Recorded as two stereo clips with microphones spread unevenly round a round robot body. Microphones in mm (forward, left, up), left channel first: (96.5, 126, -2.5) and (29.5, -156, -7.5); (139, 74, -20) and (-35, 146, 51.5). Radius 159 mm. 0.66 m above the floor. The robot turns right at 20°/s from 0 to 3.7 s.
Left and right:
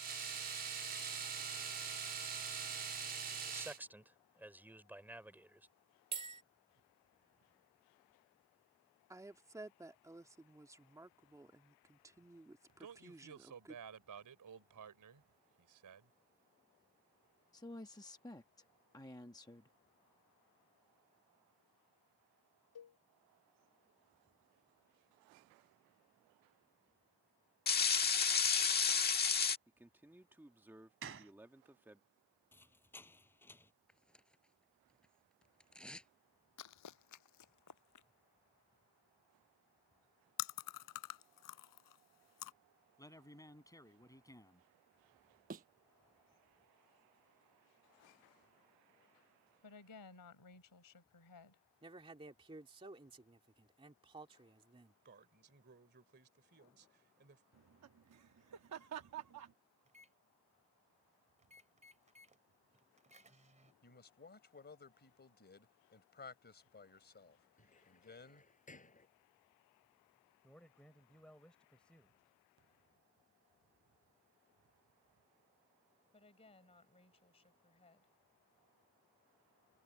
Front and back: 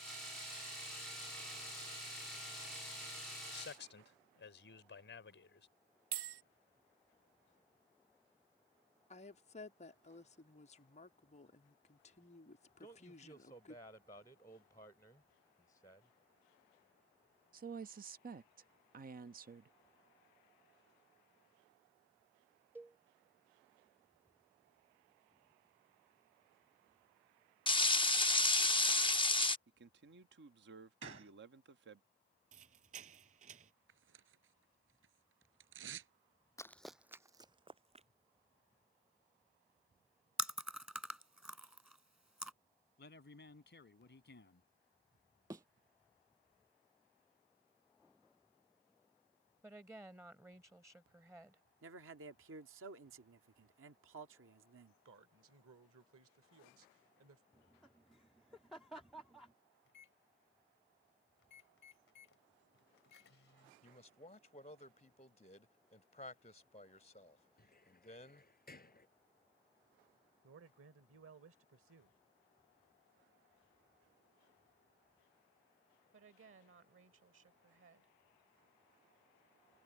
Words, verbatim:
sextant as used by navigators. I have said that Ellison was remarkable in the continuous profusion of good... Don't you feel so bad about it, old partner, he said. So I suspect, I answered. He continued to observe till the eleventh of February. Let every man carry what he can. But again, Aunt Rachel shook her head. Never had they appeared so insignificant and paltry as then. Gardens and groves replaced the fields, and the... You must watch what other people did and practice by yourself. And then... Nor did Grant and Buell wish to pursue. But again, Aunt Rachel shook her head.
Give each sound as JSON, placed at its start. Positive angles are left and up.
{"t": 3.5, "sound": "a man speaking", "azimuth_deg": -25}
{"t": 6.1, "sound": "a bell", "azimuth_deg": -175}
{"t": 9.1, "sound": "a woman speaking", "azimuth_deg": -25}
{"t": 12.8, "sound": "a man speaking", "azimuth_deg": -95}
{"t": 17.5, "sound": "a woman speaking", "azimuth_deg": 140}
{"t": 22.8, "sound": "a cowbell", "azimuth_deg": 75}
{"t": 27.7, "sound": "frying", "azimuth_deg": 25}
{"t": 29.7, "sound": "a man speaking", "azimuth_deg": 175}
{"t": 31.0, "sound": "a gunshot", "azimuth_deg": -155}
{"t": 32.5, "sound": "a squeak", "azimuth_deg": 160}
{"t": 33.9, "sound": "tearing paper", "azimuth_deg": 165}
{"t": 36.6, "sound": "running footsteps", "azimuth_deg": 65}
{"t": 40.4, "sound": "chewing", "azimuth_deg": 80}
{"t": 43.0, "sound": "a man speaking", "azimuth_deg": 0}
{"t": 45.5, "sound": "a thud", "azimuth_deg": -155}
{"t": 49.6, "sound": "a woman speaking", "azimuth_deg": 80}
{"t": 51.8, "sound": "a man speaking", "azimuth_deg": -175}
{"t": 55.0, "sound": "a man speaking", "azimuth_deg": -160}
{"t": 57.5, "sound": "laughter", "azimuth_deg": -100}
{"t": 59.9, "sound": "a microwave", "azimuth_deg": -40}
{"t": 63.8, "sound": "a man speaking", "azimuth_deg": 25}
{"t": 67.6, "sound": "a cupboard door", "azimuth_deg": 15}
{"t": 70.4, "sound": "a man speaking", "azimuth_deg": 165}
{"t": 76.1, "sound": "a woman speaking", "azimuth_deg": 150}